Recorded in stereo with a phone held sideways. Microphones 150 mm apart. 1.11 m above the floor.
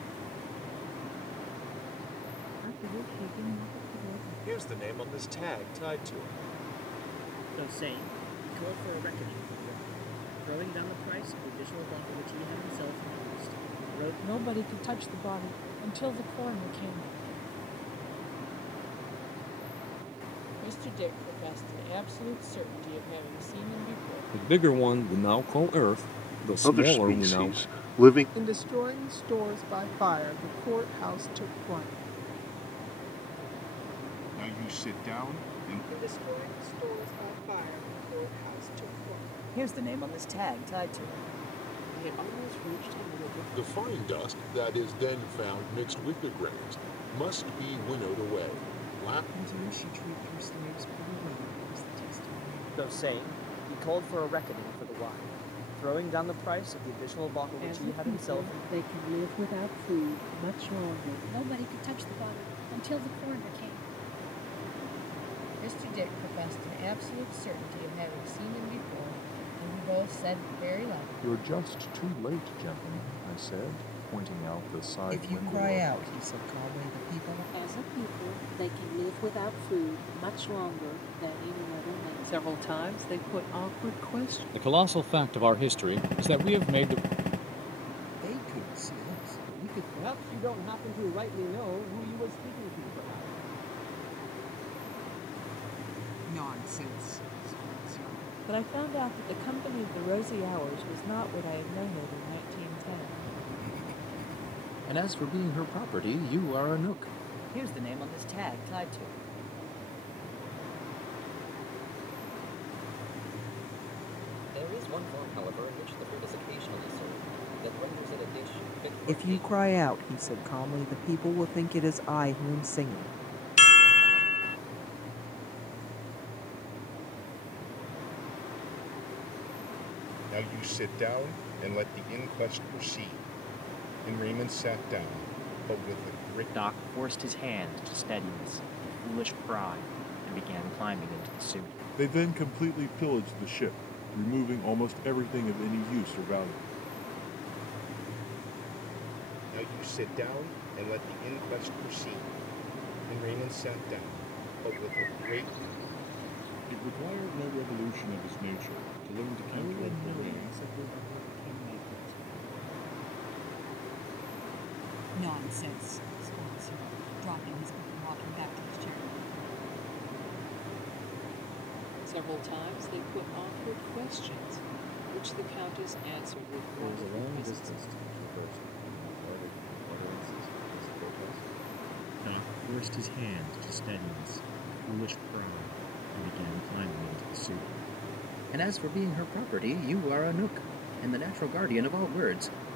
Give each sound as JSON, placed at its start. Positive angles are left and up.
{"t": 2.6, "sound": "a woman speaking", "side_deg": -60}
{"t": 4.5, "sound": "a man speaking", "side_deg": 5}
{"t": 7.6, "sound": "a man speaking", "side_deg": -70}
{"t": 14.2, "sound": "a woman speaking", "side_deg": 30}
{"t": 20.6, "sound": "a woman speaking", "side_deg": 45}
{"t": 24.3, "sound": "a man speaking", "side_deg": 50}
{"t": 26.6, "sound": "a man speaking", "side_deg": 10}
{"t": 28.4, "sound": "a woman speaking", "side_deg": -30}
{"t": 34.4, "sound": "a man speaking", "side_deg": -5}
{"t": 35.9, "sound": "a woman speaking", "side_deg": -65}
{"t": 39.5, "sound": "a man speaking", "side_deg": -20}
{"t": 42.0, "sound": "a woman speaking", "side_deg": 55}
{"t": 43.5, "sound": "a man speaking", "side_deg": 40}
{"t": 49.3, "sound": "a woman speaking", "side_deg": -80}
{"t": 52.8, "sound": "a man speaking", "side_deg": 25}
{"t": 57.6, "sound": "a woman speaking", "side_deg": -70}
{"t": 61.3, "sound": "a woman speaking", "side_deg": -75}
{"t": 65.6, "sound": "a woman speaking", "side_deg": -80}
{"t": 71.2, "sound": "a man speaking", "side_deg": 30}
{"t": 75.1, "sound": "a woman speaking", "side_deg": -85}
{"t": 77.5, "sound": "a woman speaking", "side_deg": 35}
{"t": 82.2, "sound": "a woman speaking", "side_deg": 10}
{"t": 84.5, "sound": "a man speaking", "side_deg": -45}
{"t": 86.0, "sound": "a gunshot", "side_deg": -70}
{"t": 88.2, "sound": "a man speaking", "side_deg": -85}
{"t": 90.0, "sound": "a man speaking", "side_deg": -40}
{"t": 96.3, "sound": "a woman speaking", "side_deg": -5}
{"t": 98.5, "sound": "a woman speaking", "side_deg": 40}
{"t": 103.1, "sound": "writing", "side_deg": -80}
{"t": 104.9, "sound": "a man speaking", "side_deg": 35}
{"t": 107.5, "sound": "a man speaking", "side_deg": -10}
{"t": 114.5, "sound": "a man speaking", "side_deg": -50}
{"t": 119.1, "sound": "a woman speaking", "side_deg": 15}
{"t": 123.6, "sound": "a chime", "side_deg": 55}
{"t": 130.3, "sound": "a man speaking", "side_deg": -80}
{"t": 136.5, "sound": "a man speaking", "side_deg": -10}
{"t": 142.0, "sound": "a man speaking", "side_deg": 70}
{"t": 149.5, "sound": "a man speaking", "side_deg": -80}
{"t": 154.7, "sound": "a bird", "side_deg": 15}
{"t": 156.7, "sound": "a man speaking", "side_deg": -50}
{"t": 159.5, "sound": "a man speaking", "side_deg": -55}
{"t": 165.2, "sound": "a woman speaking", "side_deg": -50}
{"t": 172.1, "sound": "a woman speaking", "side_deg": -50}
{"t": 176.8, "sound": "a man speaking", "side_deg": -60}
{"t": 182.2, "sound": "a man speaking", "side_deg": -80}
{"t": 188.5, "sound": "a man speaking", "side_deg": -85}